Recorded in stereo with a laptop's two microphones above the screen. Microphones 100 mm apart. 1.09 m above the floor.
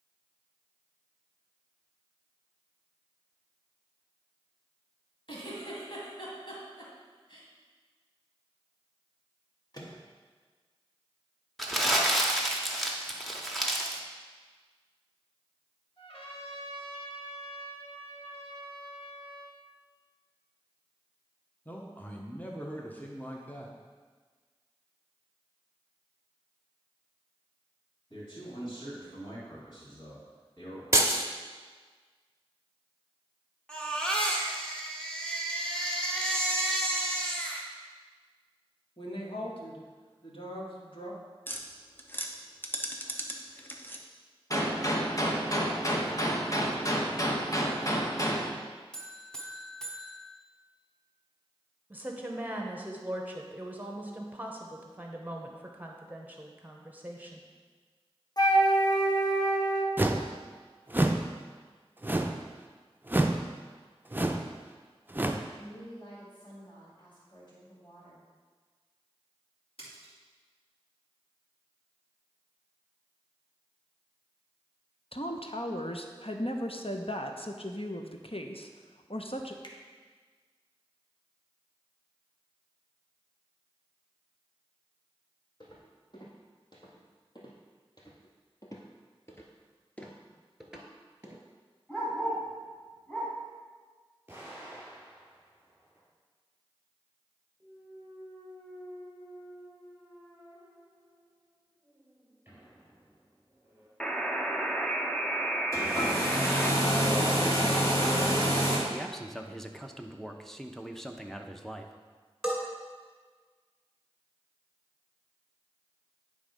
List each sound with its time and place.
5.3 s a giggle: 50° left (ahead or behind), 2 m
9.7 s a microwave: 40° left (ahead or behind), 0.9 m
11.6 s crumpling: centre (ahead or behind), 0.8 m
16.0 s a trumpet: 65° left (ahead or behind), 1.3 m
21.6 s a man speaking: 20° left (ahead or behind), 0.8 m
28.1 s a man speaking: 55° left (ahead or behind), 2.5 m
30.9 s breaking glass: 30° right (ahead or behind), 0.6 m
33.7 s a baby crying: 10° left (ahead or behind), 1.5 m
39.0 s a woman speaking: 60° left (ahead or behind), 1.7 m
41.5 s tapping: 20° left (ahead or behind), 0.7 m
44.5 s a gunshot: 35° left (ahead or behind), 1.0 m
48.9 s a buzzer: 5° left (ahead or behind), 0.9 m
51.9 s a woman speaking: 15° right (ahead or behind), 0.8 m
58.4 s a flute: 45° left (ahead or behind), 0.8 m
60.0 s a whoosh: 20° right (ahead or behind), 0.5 m
65.6 s a woman speaking: 50° left (ahead or behind), 1.9 m
69.8 s a splash: 70° left (ahead or behind), 2 m
75.1 s a woman speaking: 70° left (ahead or behind), 0.6 m
79.6 s a finger snap: 50° left (ahead or behind), 1.0 m
85.6 s footsteps: 45° left (ahead or behind), 3 m; by 91.4 s 20° right (ahead or behind), 1.2 m
91.9 s a dog barking: 10° left (ahead or behind), 3 m
94.3 s an explosion: 15° right (ahead or behind), 3.5 m
97.6 s a clunk: 20° right (ahead or behind), 3.5 m
104.0 s a buzzer: 10° left (ahead or behind), 0.6 m
105.7 s a hair dryer: 35° left (ahead or behind), 1.3 m
108.9 s a man speaking: 5° left (ahead or behind), 0.7 m
112.4 s a bell: 5° right (ahead or behind), 1.6 m